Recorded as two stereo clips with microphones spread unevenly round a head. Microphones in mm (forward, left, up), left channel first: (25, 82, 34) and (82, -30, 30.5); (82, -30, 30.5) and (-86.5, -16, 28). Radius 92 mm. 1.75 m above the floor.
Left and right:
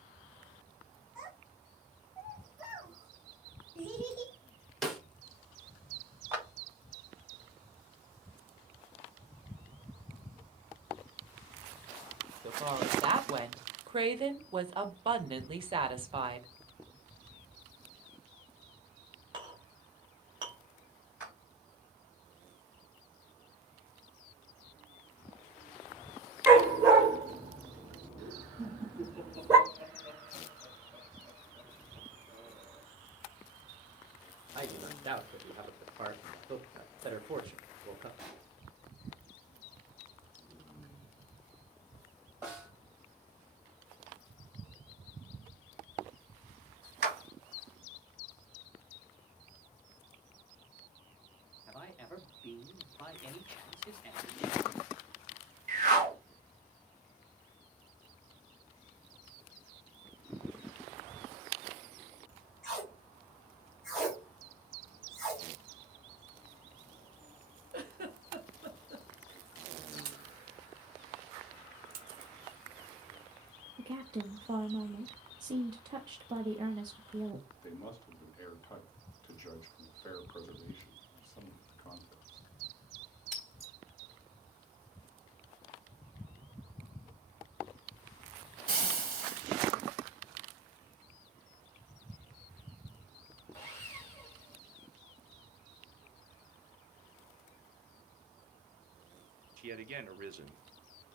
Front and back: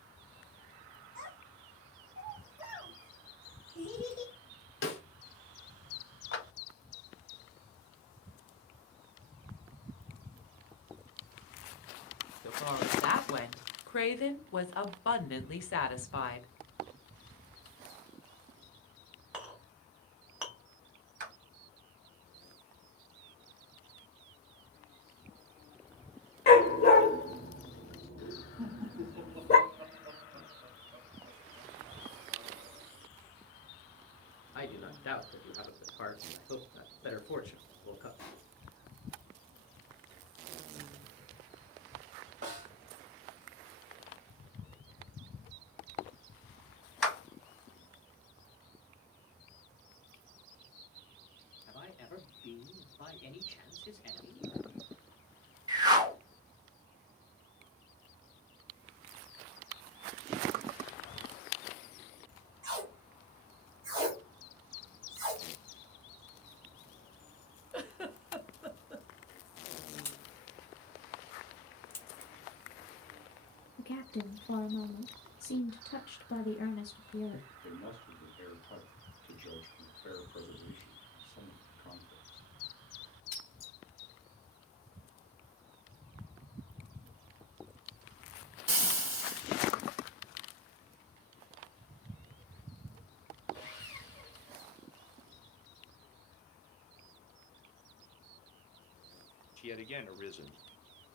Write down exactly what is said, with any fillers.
So far as that went, Craven was abundantly satisfied. I do not doubt that you have a good heart, and I hope that better fortune will come. Have I ever been, by any chance, his enemy? The captain, for a moment, seemed touched by the earnest appeal. They must have been airtight, to judge from the fair preservation of some of the contents. She had again arisen,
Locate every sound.
1.1 s a child speaking: 150° right, 1.6 m; by 4.3 s 5° left, 1.3 m
4.8 s a snare drum: 30° left, 1.5 m
6.3 s a clap: 10° left, 1.6 m
12.4 s a woman speaking: 15° right, 1.0 m
19.3 s a clink: 100° right, 1.1 m
21.2 s a clap: 145° right, 1.7 m
26.5 s a dog barking: 5° right, 1.4 m
28.6 s laughter: 120° right, 1.2 m
34.5 s a man speaking: 10° right, 0.9 m
38.2 s a pop: 25° left, 2.5 m
42.4 s a snare drum: 140° right, 2 m
47.0 s a clap: 95° right, 1.6 m
51.7 s a man speaking: 40° left, 1.6 m
55.7 s a whoosh: 115° right, 0.9 m
62.6 s tape being pulled: 160° right, 1.3 m
67.7 s a giggle: 100° right, 0.7 m
70.0 s a crack: 80° right, 1.0 m
73.8 s a woman speaking: 15° right, 0.6 m
77.5 s a man speaking: 55° left, 2 m
83.3 s breaking glass: 30° left, 2 m
88.7 s frying: 110° right, 2.5 m
93.5 s sawing: 55° left, 1.9 m
99.6 s a man speaking: 55° right, 0.7 m